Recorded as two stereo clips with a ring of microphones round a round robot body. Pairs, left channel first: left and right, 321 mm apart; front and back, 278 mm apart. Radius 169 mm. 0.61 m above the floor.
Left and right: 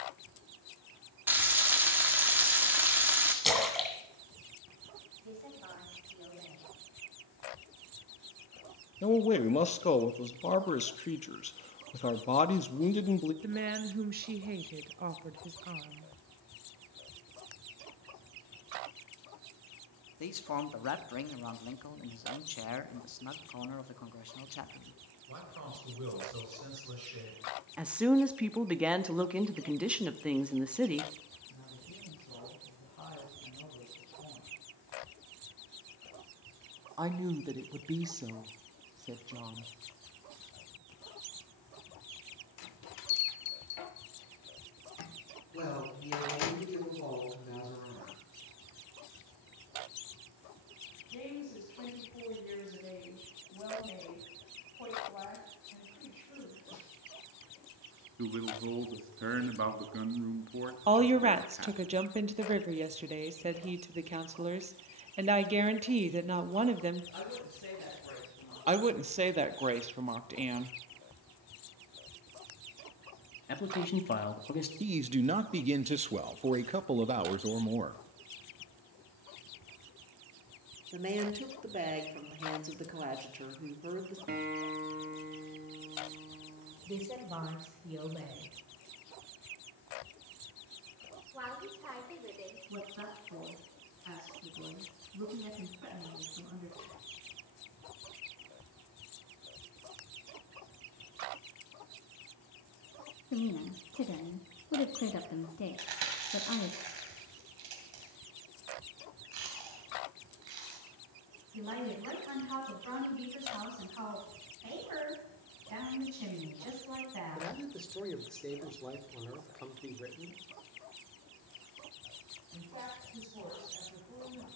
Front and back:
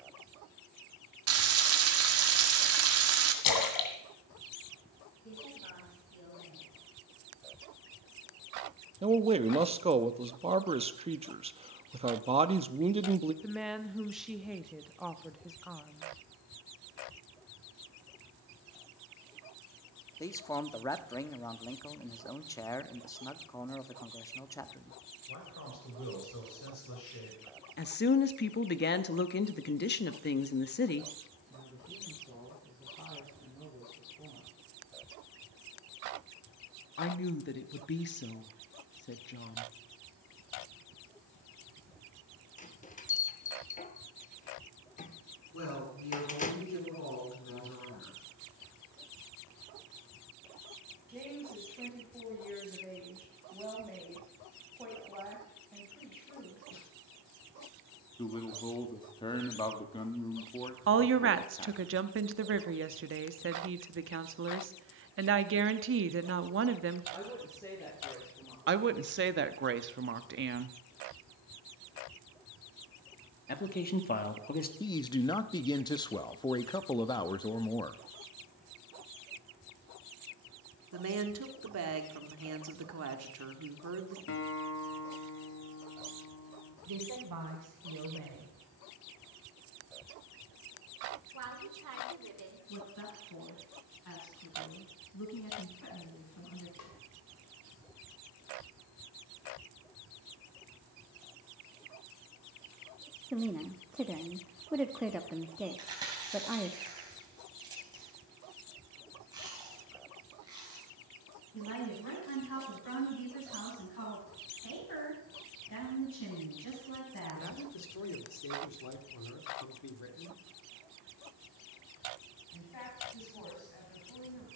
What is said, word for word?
No, wait, we must go with those barbarous creatures, with our bodies wounded and bleeding. The man whom she hated offered his arms. These formed a wrapped ring around Lincoln in his own chair in the snug corner of the congressional chat room. Why prompts the will so senseless shape? As soon as people began to look into the condition of things in the city, now the human soul is the highest and noblest of form. I knew that it would be so, said John. Well, the arrangement of all commands our honor. James is twenty-four years of age, well-made, quite black, and pretty shrewd. The little hole to turn about the gunroom port. All your rats took a jump into the river yesterday, said he to the councillors, and I guarantee that not one of them... I wouldn't say that, Grace, remarked, I wouldn't say that, Grace, remarked Anne. Application filed August. Bees do not begin to swell for a couple of hours or more. The man took the bag from the hands of the coadjutor, who heard the... This advice he obeyed. While he tied the ribbon... What's that for? Asked the boy, looking at him threateningly from under... Selena, tittering, would have cleared up the mistake, but I... He lighted right on top of Brownie Beaver's house and called, "Paper!" down the chimney, just like that. But hasn't the story of the Saber's life on Earth come to be written? In fact, his horse, after pulling a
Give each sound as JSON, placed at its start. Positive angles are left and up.
{"t": 1.3, "sound": "frying", "azimuth_deg": -175, "distance_m": 1.7}
{"t": 3.4, "sound": "a splash", "azimuth_deg": 0, "distance_m": 2.0}
{"t": 5.2, "sound": "a woman speaking", "azimuth_deg": -65, "distance_m": 5.0}
{"t": 9.0, "sound": "a man speaking", "azimuth_deg": 135, "distance_m": 0.8}
{"t": 13.4, "sound": "a woman speaking", "azimuth_deg": -95, "distance_m": 0.6}
{"t": 20.2, "sound": "a man speaking", "azimuth_deg": 75, "distance_m": 1.0}
{"t": 25.3, "sound": "a man speaking", "azimuth_deg": -45, "distance_m": 4.0}
{"t": 27.8, "sound": "a woman speaking", "azimuth_deg": -5, "distance_m": 0.8}
{"t": 31.5, "sound": "a man speaking", "azimuth_deg": 75, "distance_m": 9.0}
{"t": 37.0, "sound": "a woman speaking", "azimuth_deg": -20, "distance_m": 0.9}
{"t": 42.6, "sound": "a bell", "azimuth_deg": 65, "distance_m": 0.9}
{"t": 45.5, "sound": "a woman speaking", "azimuth_deg": 30, "distance_m": 9.5}
{"t": 51.1, "sound": "a woman speaking", "azimuth_deg": 95, "distance_m": 5.0}
{"t": 56.7, "sound": "a snare drum", "azimuth_deg": 20, "distance_m": 7.0}
{"t": 58.2, "sound": "a man speaking", "azimuth_deg": -65, "distance_m": 1.4}
{"t": 60.9, "sound": "a woman speaking", "azimuth_deg": -155, "distance_m": 0.8}
{"t": 67.1, "sound": "a woman speaking", "azimuth_deg": 80, "distance_m": 10.0}
{"t": 68.7, "sound": "a woman speaking", "azimuth_deg": -150, "distance_m": 0.7}
{"t": 73.5, "sound": "a man speaking", "azimuth_deg": 45, "distance_m": 1.5}
{"t": 74.8, "sound": "a man speaking", "azimuth_deg": -55, "distance_m": 0.5}
{"t": 80.9, "sound": "a woman speaking", "azimuth_deg": -155, "distance_m": 1.8}
{"t": 84.3, "sound": "a guitar", "azimuth_deg": -35, "distance_m": 1.5}
{"t": 86.9, "sound": "a woman speaking", "azimuth_deg": -165, "distance_m": 2.5}
{"t": 91.3, "sound": "a woman speaking", "azimuth_deg": -170, "distance_m": 2.0}
{"t": 92.7, "sound": "a woman speaking", "azimuth_deg": -45, "distance_m": 8.0}
{"t": 96.8, "sound": "a snare drum", "azimuth_deg": 15, "distance_m": 2.5}
{"t": 103.3, "sound": "a woman speaking", "azimuth_deg": 95, "distance_m": 1.1}
{"t": 105.8, "sound": "chewing", "azimuth_deg": -100, "distance_m": 3.0}
{"t": 111.5, "sound": "a woman speaking", "azimuth_deg": -55, "distance_m": 6.5}
{"t": 117.3, "sound": "a man speaking", "azimuth_deg": 0, "distance_m": 1.9}
{"t": 122.5, "sound": "a woman speaking", "azimuth_deg": -15, "distance_m": 5.5}